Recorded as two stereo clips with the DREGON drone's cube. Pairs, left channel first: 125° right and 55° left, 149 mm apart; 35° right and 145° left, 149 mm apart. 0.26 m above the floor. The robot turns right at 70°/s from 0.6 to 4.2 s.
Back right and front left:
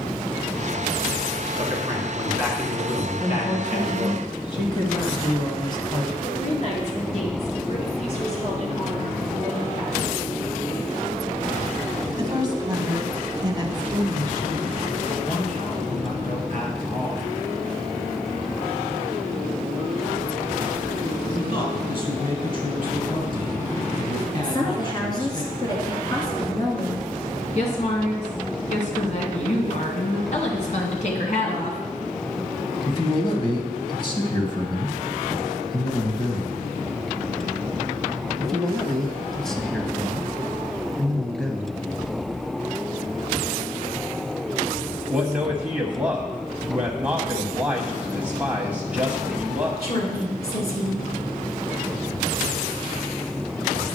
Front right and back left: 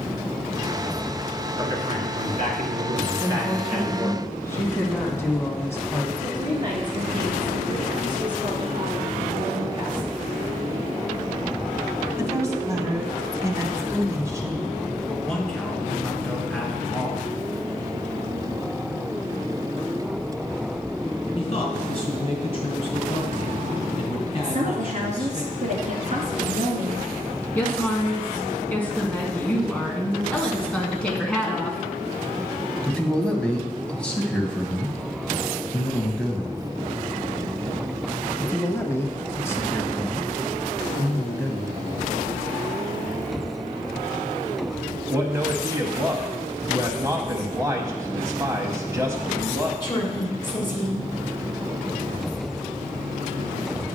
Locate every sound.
1.6 s a man speaking: 80° left, 2.5 m; by 4.2 s 95° right, 2.5 m
3.2 s a woman speaking: 165° right, 1.4 m; by 6.1 s 95° right, 1.4 m
6.2 s a woman speaking: 155° right, 3 m
12.2 s a woman speaking: 90° left, 1.2 m
15.1 s a man speaking: 120° right, 2.5 m
21.4 s a man speaking: 80° right, 2.5 m
24.4 s a woman speaking: 175° left, 2.5 m
27.6 s a woman speaking: 110° right, 2 m
30.3 s a woman speaking: 115° right, 2 m
32.9 s a man speaking: 110° right, 1.3 m
38.4 s a man speaking: 45° right, 1.0 m
45.1 s a man speaking: 115° left, 0.9 m
49.8 s a woman speaking: 90° right, 3 m